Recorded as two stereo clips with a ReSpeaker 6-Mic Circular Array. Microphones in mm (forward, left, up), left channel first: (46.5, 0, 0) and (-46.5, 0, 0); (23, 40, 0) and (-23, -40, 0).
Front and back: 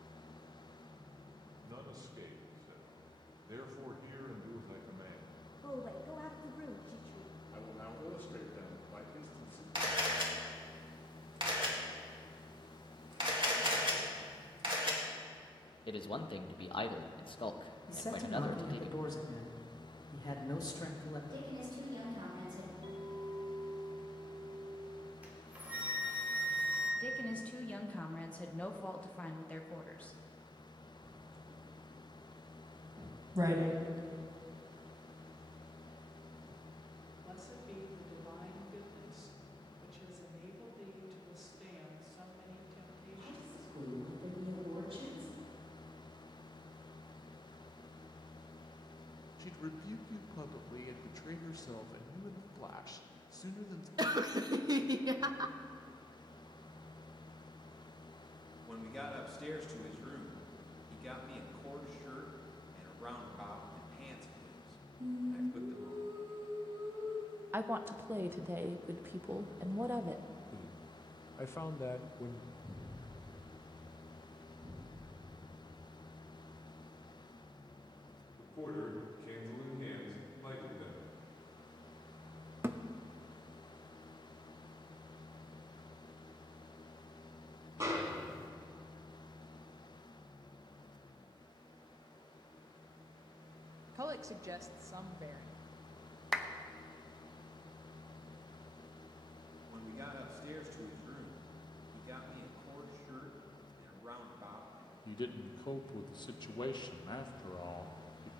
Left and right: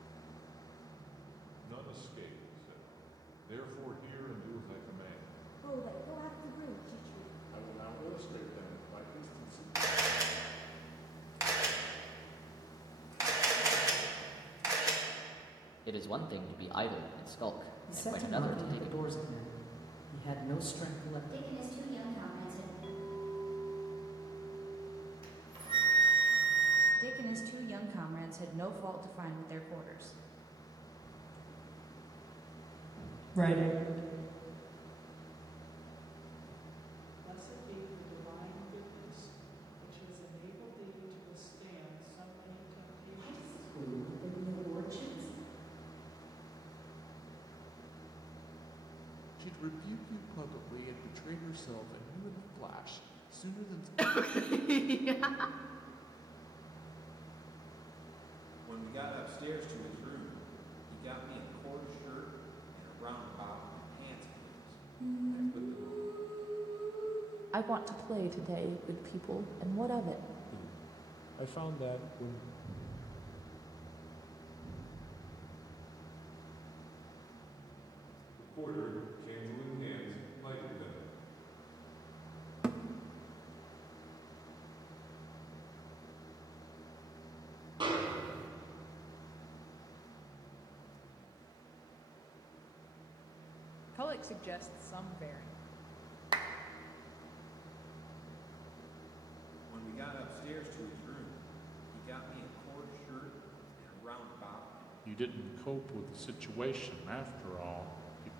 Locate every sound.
1.6 s a man speaking: 140° right, 1.3 m
5.6 s a woman speaking: 70° left, 0.8 m
7.5 s a man speaking: 65° left, 2.0 m
9.8 s a camera shutter: 165° right, 1.9 m
15.9 s a man speaking: 25° left, 0.7 m
17.9 s a man speaking: 40° left, 1.4 m
21.3 s a woman speaking: 145° right, 4.5 m
22.8 s a clink: 170° left, 2 m
25.2 s a flute: 110° right, 1.8 m
27.0 s a woman speaking: 70° right, 0.9 m
31.0 s writing: 140° left, 1.4 m
37.2 s a woman speaking: 95° right, 2.5 m
43.1 s a woman speaking: 170° right, 3 m
49.4 s a woman speaking: 35° left, 0.7 m
54.0 s laughter: 140° left, 0.7 m
58.7 s a man speaking: 90° right, 1.6 m
65.0 s singing: 135° right, 1.8 m
67.5 s a woman speaking: 140° right, 0.6 m
70.5 s a man speaking: 60° left, 0.5 m
72.5 s an explosion: 70° right, 5 m
74.5 s an explosion: 170° right, 2 m
78.4 s a man speaking: 25° left, 2.5 m
82.6 s a thud: 170° left, 0.6 m
87.8 s a snare drum: 130° right, 1.8 m
94.0 s a woman speaking: 125° left, 0.5 m
96.3 s a clap: 90° right, 0.6 m
99.7 s a man speaking: 125° left, 1.4 m
105.0 s a man speaking: 20° right, 0.8 m